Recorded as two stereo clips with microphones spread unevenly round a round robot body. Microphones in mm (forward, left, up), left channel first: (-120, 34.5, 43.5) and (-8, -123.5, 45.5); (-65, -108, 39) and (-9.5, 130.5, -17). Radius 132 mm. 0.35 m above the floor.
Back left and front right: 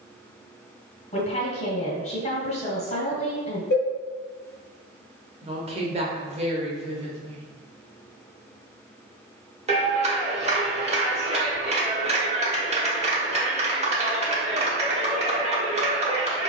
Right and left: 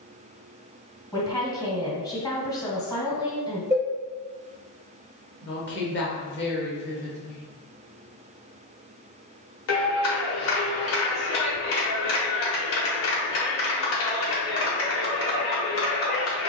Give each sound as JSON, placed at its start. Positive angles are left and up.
{"t": 1.1, "sound": "a woman speaking", "azimuth_deg": 175, "distance_m": 2.0}
{"t": 3.7, "sound": "a cowbell", "azimuth_deg": 155, "distance_m": 1.1}
{"t": 5.4, "sound": "a woman speaking", "azimuth_deg": -75, "distance_m": 1.3}
{"t": 9.7, "sound": "a clap", "azimuth_deg": -90, "distance_m": 1.3}